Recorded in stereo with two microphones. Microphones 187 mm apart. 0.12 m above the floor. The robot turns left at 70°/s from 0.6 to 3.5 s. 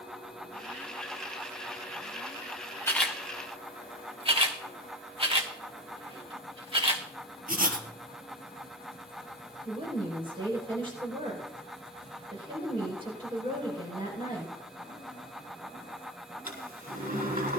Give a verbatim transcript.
He wouldn't even stay to finish the work. But him and me took to the road again that night.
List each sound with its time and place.
2.9 s a camera shutter: 15° left (ahead or behind), 1.8 m; by 7.1 s 30° right (ahead or behind), 1.8 m
7.5 s writing: 55° right (ahead or behind), 2 m
9.7 s a woman speaking: 30° right (ahead or behind), 7.5 m
16.5 s a sliding door: 55° right (ahead or behind), 3.5 m